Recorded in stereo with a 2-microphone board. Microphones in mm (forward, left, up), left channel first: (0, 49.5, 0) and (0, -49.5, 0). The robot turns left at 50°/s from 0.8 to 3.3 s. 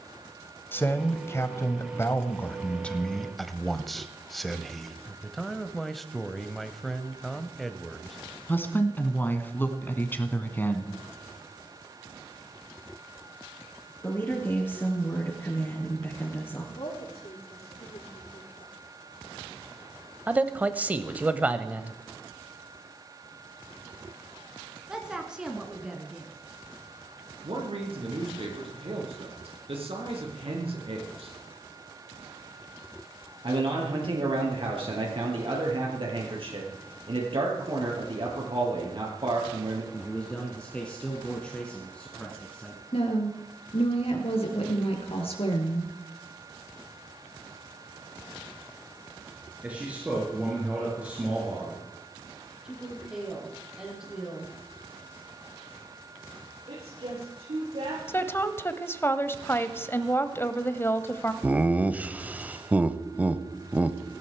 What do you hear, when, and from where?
0.7 s a man speaking: 20° left (ahead or behind), 1.3 m; by 5.0 s centre (ahead or behind), 1.3 m
5.1 s a man speaking: centre (ahead or behind), 1.1 m
8.5 s a woman speaking: 20° left (ahead or behind), 1.9 m
14.0 s a woman speaking: 20° left (ahead or behind), 4 m
16.7 s a woman speaking: 75° left (ahead or behind), 7.5 m
20.3 s a man speaking: 15° right (ahead or behind), 1.1 m
24.9 s a woman speaking: 5° right (ahead or behind), 2.5 m
27.4 s a man speaking: 70° right (ahead or behind), 4 m
33.4 s a man speaking: 65° right (ahead or behind), 6.5 m
39.9 s a man speaking: 15° left (ahead or behind), 2.5 m
42.9 s a woman speaking: 70° left (ahead or behind), 4 m
49.6 s a man speaking: 15° right (ahead or behind), 5 m
52.6 s a woman speaking: 5° right (ahead or behind), 8.5 m
56.7 s a woman speaking: 80° right, 8 m
58.1 s a woman speaking: 25° left (ahead or behind), 1.0 m
61.4 s laughter: 15° right (ahead or behind), 0.9 m